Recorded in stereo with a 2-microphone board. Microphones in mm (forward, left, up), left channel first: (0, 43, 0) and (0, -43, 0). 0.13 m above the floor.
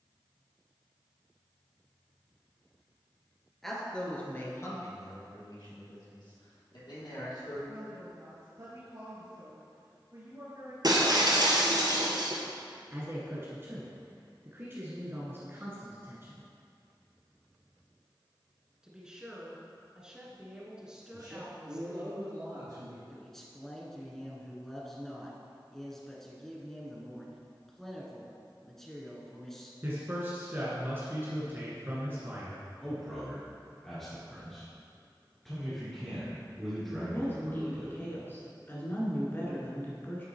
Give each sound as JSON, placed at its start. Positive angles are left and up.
{"t": 3.6, "sound": "a man speaking", "side_deg": 0, "distance_m": 1.7}
{"t": 7.7, "sound": "a woman speaking", "side_deg": -40, "distance_m": 2.0}
{"t": 10.8, "sound": "breaking glass", "side_deg": -55, "distance_m": 1.2}
{"t": 12.9, "sound": "a man speaking", "side_deg": -30, "distance_m": 1.4}
{"t": 18.8, "sound": "a woman speaking", "side_deg": -10, "distance_m": 1.4}
{"t": 21.1, "sound": "a man speaking", "side_deg": -45, "distance_m": 1.9}
{"t": 23.1, "sound": "a man speaking", "side_deg": 5, "distance_m": 1.2}
{"t": 29.8, "sound": "a man speaking", "side_deg": -30, "distance_m": 1.5}
{"t": 32.8, "sound": "a man speaking", "side_deg": 0, "distance_m": 2.0}
{"t": 37.0, "sound": "a woman speaking", "side_deg": 30, "distance_m": 1.8}